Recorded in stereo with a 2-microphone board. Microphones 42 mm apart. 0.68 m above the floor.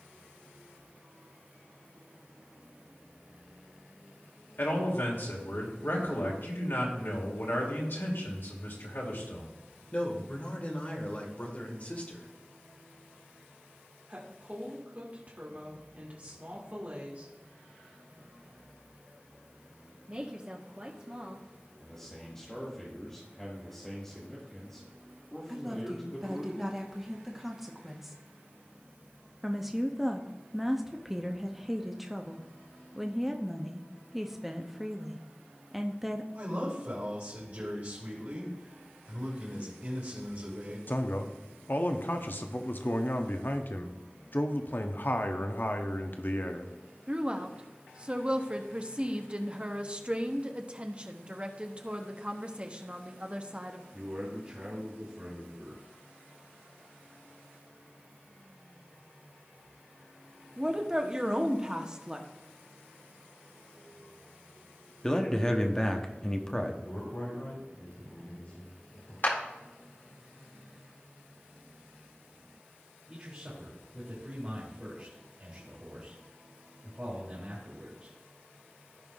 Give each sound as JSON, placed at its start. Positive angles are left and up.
{"t": 4.6, "sound": "a man speaking", "side_deg": 70, "distance_m": 2.5}
{"t": 9.9, "sound": "a man speaking", "side_deg": 35, "distance_m": 1.9}
{"t": 14.1, "sound": "a woman speaking", "side_deg": -35, "distance_m": 1.9}
{"t": 20.1, "sound": "a woman speaking", "side_deg": -35, "distance_m": 0.9}
{"t": 21.8, "sound": "a man speaking", "side_deg": 10, "distance_m": 1.8}
{"t": 25.5, "sound": "a woman speaking", "side_deg": -5, "distance_m": 1.1}
{"t": 29.4, "sound": "a woman speaking", "side_deg": -5, "distance_m": 0.7}
{"t": 36.3, "sound": "a man speaking", "side_deg": -45, "distance_m": 3.0}
{"t": 40.9, "sound": "a man speaking", "side_deg": 55, "distance_m": 0.8}
{"t": 47.1, "sound": "a woman speaking", "side_deg": -25, "distance_m": 0.8}
{"t": 53.9, "sound": "a man speaking", "side_deg": -35, "distance_m": 2.5}
{"t": 60.6, "sound": "a woman speaking", "side_deg": -20, "distance_m": 1.0}
{"t": 65.0, "sound": "a man speaking", "side_deg": 20, "distance_m": 1.0}
{"t": 66.8, "sound": "a man speaking", "side_deg": 60, "distance_m": 4.0}
{"t": 69.2, "sound": "a clap", "side_deg": 55, "distance_m": 1.6}
{"t": 73.1, "sound": "a man speaking", "side_deg": -25, "distance_m": 3.0}